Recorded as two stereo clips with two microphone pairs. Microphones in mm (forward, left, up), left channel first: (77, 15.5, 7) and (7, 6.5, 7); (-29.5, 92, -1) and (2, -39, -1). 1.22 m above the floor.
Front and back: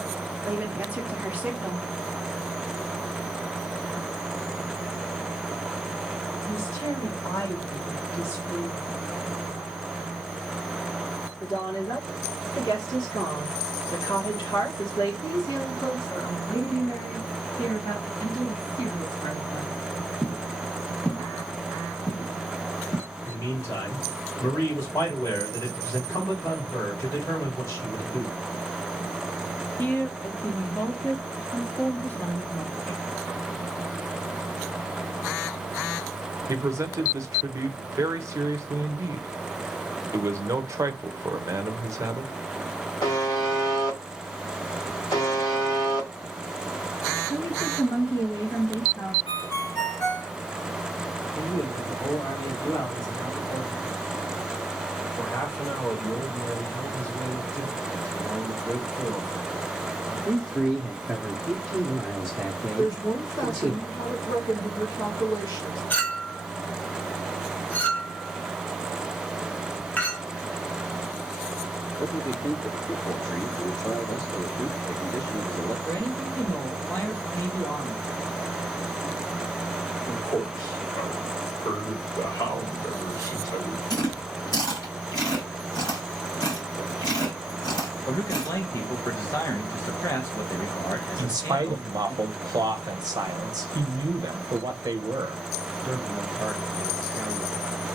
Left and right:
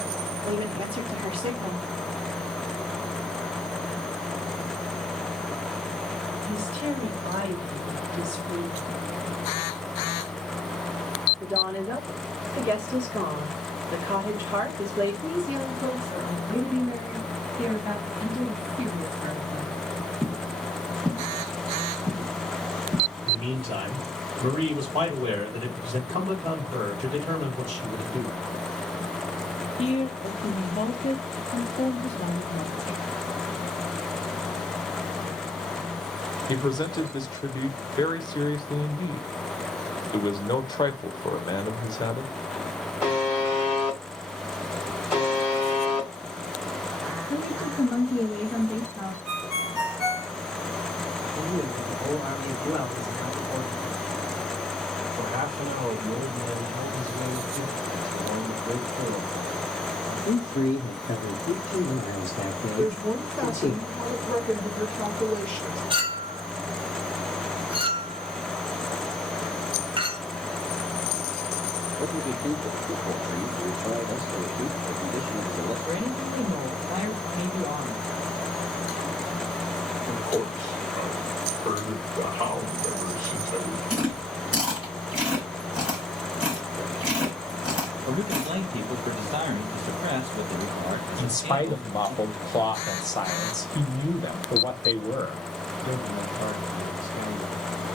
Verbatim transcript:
Ulit at sito po sito. He's terrified of his food. The dawn is up. The guest is gone. The cottage hearth is laid easy and closer. Maybe we hear about even a serious birthday. In the meantime, Marie was quite aware that it was incumbent on her to determine what she would do. Here, it can be halted and formed his own heart. He presented this tribute very seriously indeed. It was no trifle for a man of his habit. Can you take the monkey away from this house? The whole army of Guel is about to order. For half an hour, the old man held his way along the great trail. We three have covered fifteen miles that day. There's one thousand out of record with your calculations. What would we think of football trees to require us to repeat the condition of the electric? For anything you know, fire may be on. Of course, I've heard of the hound ever since I was... But we can blame people for desiring to suppress what they regard as... In spite of muffled cloth and silence, he knew them for what they were.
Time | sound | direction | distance
0.4 | a woman speaking | 110° right | 0.8 m
6.5 | a woman speaking | 40° right | 2 m
11.4 | a woman speaking | straight ahead | 1.6 m
15.2 | a woman speaking | 5° left | 3 m
20.2 | footsteps | 15° right | 1.2 m
23.2 | a man speaking | 30° right | 2 m
29.8 | a woman speaking | 65° left | 0.7 m
36.5 | a man speaking | 155° left | 0.6 m
43.0 | a buzzer | 5° left | 2 m
47.3 | a woman speaking | 25° left | 1.8 m
49.2 | a ringtone | 10° left | 2.5 m
51.4 | a man speaking | 20° left | 1.4 m
55.2 | a man speaking | 60° right | 1.3 m
60.2 | a man speaking | 90° left | 0.8 m
62.8 | a woman speaking | 25° left | 1.4 m
65.9 | a clink | 45° right | 0.6 m
72.0 | a man speaking | 10° left | 1.7 m
75.8 | a man speaking | 45° right | 1.6 m
80.1 | a man speaking | 10° right | 2.5 m
83.9 | chewing | 5° left | 3 m
88.0 | a man speaking | 35° right | 1.0 m
91.2 | a man speaking | 160° left | 0.6 m
95.8 | a man speaking | 95° left | 1.0 m